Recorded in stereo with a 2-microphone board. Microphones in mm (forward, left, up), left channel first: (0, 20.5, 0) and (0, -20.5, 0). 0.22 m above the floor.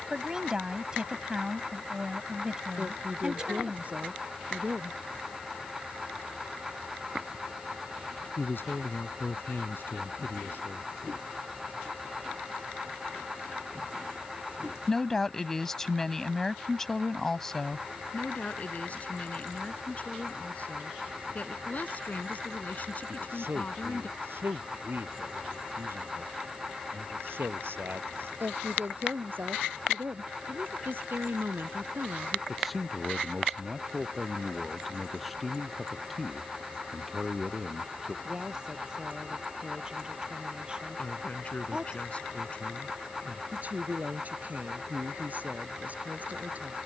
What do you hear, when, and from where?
0.1 s a woman speaking: 20° right (ahead or behind)
2.8 s a woman speaking: 35° right (ahead or behind)
8.4 s a man speaking: 60° left (ahead or behind)
14.9 s a woman speaking: 10° left (ahead or behind)
18.1 s a woman speaking: 40° left (ahead or behind)
21.6 s a woman speaking: 45° left (ahead or behind)
23.1 s a man speaking: 65° right (ahead or behind)
28.4 s a woman speaking: 55° right (ahead or behind)
30.5 s a woman speaking: 60° right (ahead or behind)
32.5 s a man speaking: centre (ahead or behind)
38.2 s a woman speaking: 20° right (ahead or behind)
41.0 s a woman speaking: 30° left (ahead or behind)
43.5 s a woman speaking: 40° right (ahead or behind)